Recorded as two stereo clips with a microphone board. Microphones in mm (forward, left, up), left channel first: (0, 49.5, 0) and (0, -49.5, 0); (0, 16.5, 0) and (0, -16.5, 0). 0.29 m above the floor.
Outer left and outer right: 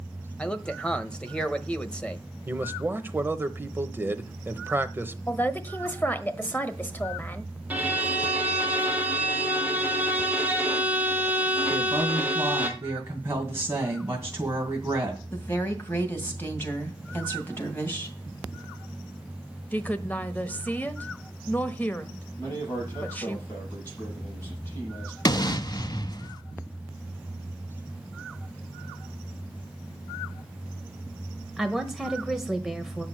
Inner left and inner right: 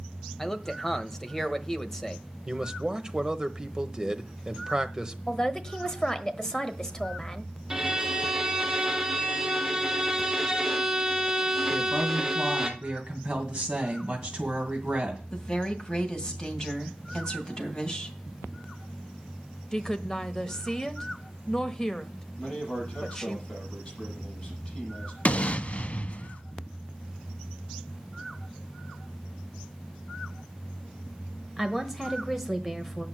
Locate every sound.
0.4 s a man speaking: 10° left (ahead or behind), 1.0 m
2.5 s a man speaking: 20° right (ahead or behind), 1.0 m
5.3 s a man speaking: 20° left (ahead or behind), 1.1 m
7.7 s a violin: 20° right (ahead or behind), 1.7 m
11.7 s a woman speaking: 25° right (ahead or behind), 2.5 m
15.3 s a woman speaking: 20° left (ahead or behind), 2 m
19.7 s a woman speaking: 20° left (ahead or behind), 0.9 m
22.4 s a man speaking: 25° left (ahead or behind), 8.5 m
25.2 s an explosion: 50° left (ahead or behind), 0.5 m
31.6 s a woman speaking: 5° right (ahead or behind), 1.0 m